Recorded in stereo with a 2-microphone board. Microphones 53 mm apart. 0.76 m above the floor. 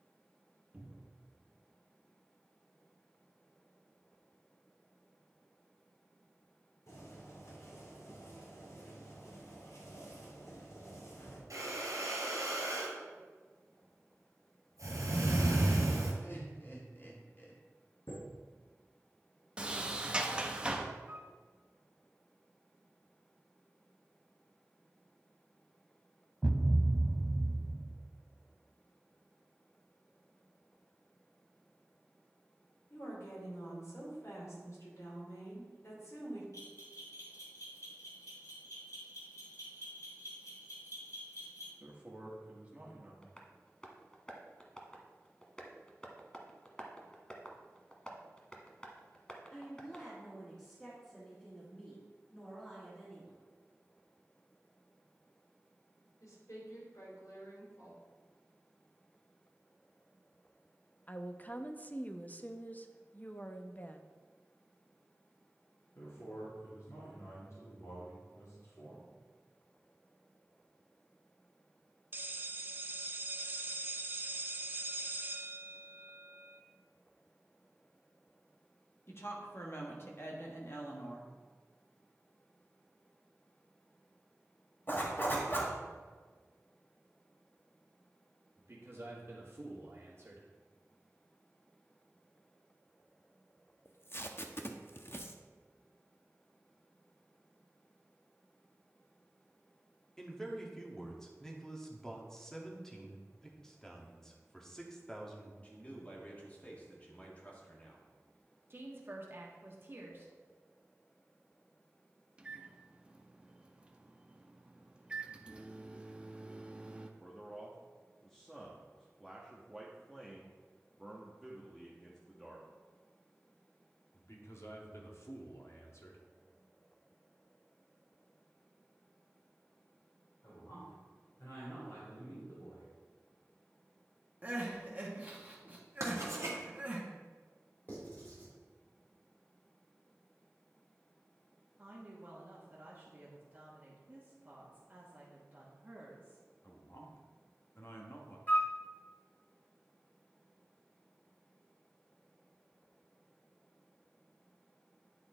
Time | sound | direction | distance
0.7 | a cupboard door | 30° right (ahead or behind) | 1.2 m
6.9 | boiling | 70° left (ahead or behind) | 2.5 m
11.5 | breathing | 70° right (ahead or behind) | 2.5 m
16.2 | laughter | 40° left (ahead or behind) | 1.8 m
18.1 | a chime | 85° left | 3 m
19.6 | a sliding door | 20° right (ahead or behind) | 0.6 m
21.1 | a flute | 50° right (ahead or behind) | 0.7 m
26.4 | a thud | 15° right (ahead or behind) | 0.6 m
32.9 | a woman speaking | 60° left (ahead or behind) | 3 m
36.5 | a bell | 70° left (ahead or behind) | 2.5 m
41.8 | a man speaking | 25° right (ahead or behind) | 1.3 m
43.2 | tapping | 15° left (ahead or behind) | 1.0 m
49.5 | a woman speaking | 20° left (ahead or behind) | 1.9 m
56.2 | a woman speaking | 75° left (ahead or behind) | 3 m
61.1 | a woman speaking | 30° left (ahead or behind) | 0.5 m
66.0 | a man speaking | 60° left (ahead or behind) | 2 m
72.1 | a bell | 35° right (ahead or behind) | 0.5 m
79.1 | a woman speaking | 50° left (ahead or behind) | 1.3 m
84.9 | a zipper | 40° left (ahead or behind) | 1.8 m
88.6 | a man speaking | 45° right (ahead or behind) | 1.6 m
93.8 | tape being pulled | 45° left (ahead or behind) | 0.6 m
100.2 | a man speaking | 10° left (ahead or behind) | 1.2 m
105.6 | a man speaking | 25° left (ahead or behind) | 1.7 m
108.7 | a woman speaking | 45° right (ahead or behind) | 1.3 m
112.4 | a microwave | 20° right (ahead or behind) | 0.5 m
117.2 | a man speaking | centre (ahead or behind) | 0.9 m
124.1 | a man speaking | 60° left (ahead or behind) | 1.3 m
130.4 | a man speaking | 60° left (ahead or behind) | 3 m
134.4 | crying | 30° right (ahead or behind) | 1.3 m
136.0 | writing | 60° right (ahead or behind) | 1.6 m
137.9 | writing | 35° left (ahead or behind) | 3 m
141.8 | a woman speaking | 35° right (ahead or behind) | 1.2 m
146.6 | a man speaking | 45° left (ahead or behind) | 1.1 m
148.5 | a flute | 35° left (ahead or behind) | 0.6 m